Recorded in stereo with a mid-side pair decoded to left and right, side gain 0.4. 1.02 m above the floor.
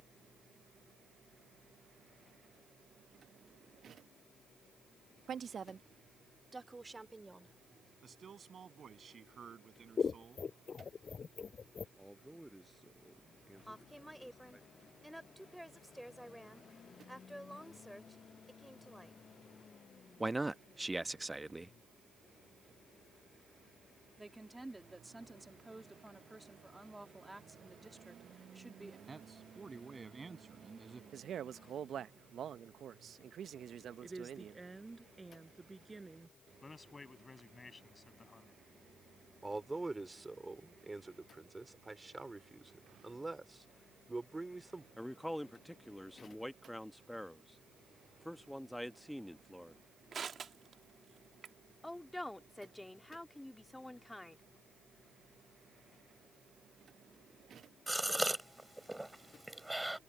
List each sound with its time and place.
5.3 s a woman speaking: 55° right; by 7.5 s 10° right
8.0 s a man speaking: 45° right
10.0 s scissors: 50° left
12.0 s a man speaking: straight ahead
13.7 s a woman speaking: 5° left
20.2 s a man speaking: 10° right
24.2 s a woman speaking: 10° right
29.1 s a man speaking: 25° right
31.1 s a man speaking: 60° right
34.0 s a woman speaking: 15° right
36.6 s a man speaking: 35° left
39.4 s a man speaking: 10° right
45.0 s a man speaking: 10° left
50.1 s crushing: 45° right
51.8 s a woman speaking: 15° left
57.9 s a gasp: 5° right